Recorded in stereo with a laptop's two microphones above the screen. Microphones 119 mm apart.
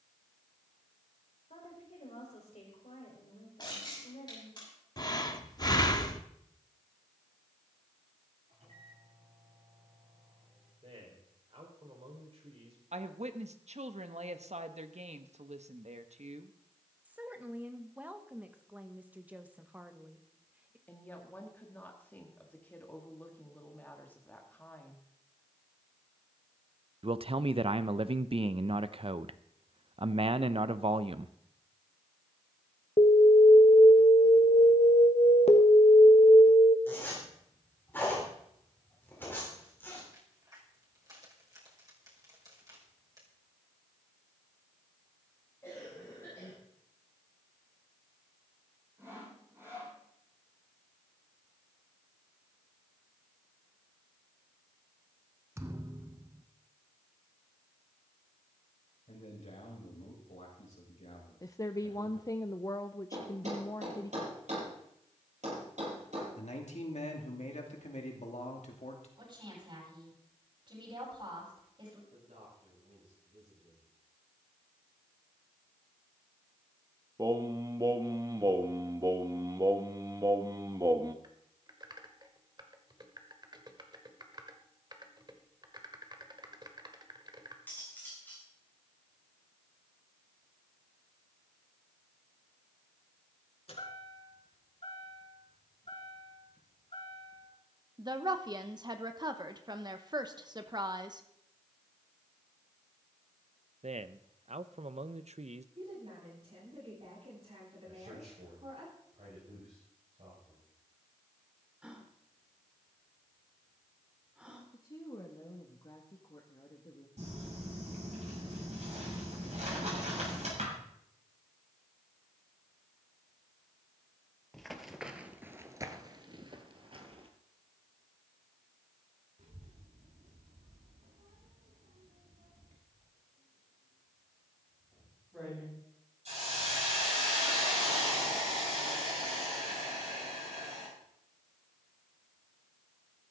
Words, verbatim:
I have witnessed children lay aside their games to listen there too. And yet one could not think of the kid overlooking little matters of that kind. You will tell me that I am a living being and not a code, a man and not a volume. If there be one thing in the world which can be more hideous. The nineteen men who made up the committee belonged to fourteen. What chance had he? Jimmie Dale paused. His The doctor winced visibly. Boom, boom, boom, boom, boom, boom, boom. The ruffians had recovered from their first surprise. Then, out from among the trees, You did not intend to be back in time for the I marriage, searched for it, or up- pried it loose softly. The two were alone in the grassy courtyard of the Ritz. Right here.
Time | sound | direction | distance
1.5 | a woman speaking | 70° left (ahead or behind) | 4.5 m
3.6 | crushing | 40° left (ahead or behind) | 6 m
5.0 | breathing | 35° left (ahead or behind) | 0.8 m
8.5 | a microwave | 65° right (ahead or behind) | 9.5 m
10.8 | a man speaking | 55° right (ahead or behind) | 4.5 m
12.9 | a woman speaking | 70° right (ahead or behind) | 1.0 m
17.1 | a woman speaking | 15° right (ahead or behind) | 0.9 m
20.9 | a woman speaking | 15° left (ahead or behind) | 1.5 m
27.0 | a man speaking | 55° right (ahead or behind) | 0.5 m
33.0 | an alarm | 65° left (ahead or behind) | 1.3 m
36.9 | a zipper | 20° left (ahead or behind) | 4 m
40.1 | a crack | 35° right (ahead or behind) | 5.5 m
45.6 | a cough | 25° left (ahead or behind) | 5 m
49.0 | sawing | 20° right (ahead or behind) | 5 m
55.6 | a thud | 25° right (ahead or behind) | 1.0 m
59.1 | a man speaking | 85° left | 5 m
61.4 | a woman speaking | 30° left (ahead or behind) | 0.6 m
63.1 | a thud | 85° right | 9 m
66.4 | a man speaking | 70° left (ahead or behind) | 2.5 m
69.2 | a woman speaking | 45° right (ahead or behind) | 9 m
72.1 | a man speaking | 75° right (ahead or behind) | 8 m
77.2 | singing | 30° right (ahead or behind) | 0.7 m
81.2 | typing on a keyboard | 35° right (ahead or behind) | 1.1 m
87.7 | cutlery clinking | 15° left (ahead or behind) | 5.5 m
93.7 | a chime | 55° left (ahead or behind) | 4.5 m
98.0 | a woman speaking | 35° right (ahead or behind) | 0.9 m
103.8 | a man speaking | 70° right (ahead or behind) | 0.5 m
105.8 | a woman speaking | 60° right (ahead or behind) | 9 m
107.9 | a man speaking | 70° right (ahead or behind) | 5.5 m
111.8 | a gasp | 10° right (ahead or behind) | 1.7 m
114.7 | a woman speaking | 35° left (ahead or behind) | 1.9 m
117.2 | crumpling | 80° right | 7 m
120.6 | a thud | 70° right (ahead or behind) | 2 m
124.5 | running footsteps | 5° left (ahead or behind) | 1.6 m
129.4 | a child speaking | 80° right | 1.4 m
132.9 | writing | 5° right (ahead or behind) | 8.5 m
136.2 | a hiss | 65° right (ahead or behind) | 7 m